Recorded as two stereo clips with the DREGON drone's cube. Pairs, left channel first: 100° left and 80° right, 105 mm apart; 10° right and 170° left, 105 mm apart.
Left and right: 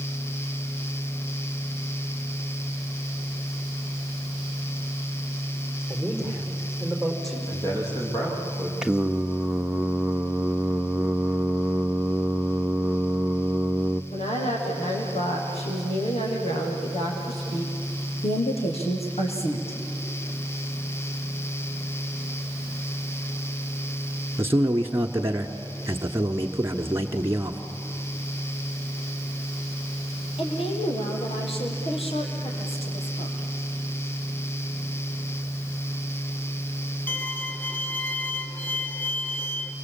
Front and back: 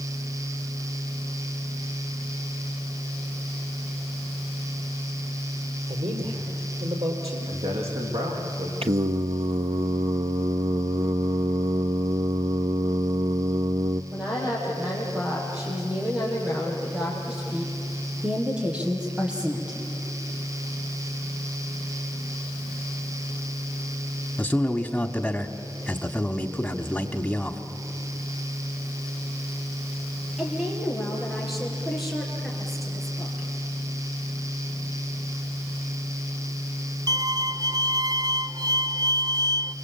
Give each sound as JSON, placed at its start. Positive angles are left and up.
{"t": 5.9, "sound": "a man speaking", "azimuth_deg": -175, "distance_m": 5.0}
{"t": 7.5, "sound": "a man speaking", "azimuth_deg": 160, "distance_m": 10.0}
{"t": 8.8, "sound": "singing", "azimuth_deg": -160, "distance_m": 1.0}
{"t": 14.1, "sound": "a woman speaking", "azimuth_deg": 90, "distance_m": 8.0}
{"t": 18.2, "sound": "a woman speaking", "azimuth_deg": 90, "distance_m": 5.5}
{"t": 24.4, "sound": "a man speaking", "azimuth_deg": -75, "distance_m": 1.2}
{"t": 30.4, "sound": "a woman speaking", "azimuth_deg": 80, "distance_m": 4.5}
{"t": 37.1, "sound": "a violin", "azimuth_deg": 165, "distance_m": 0.8}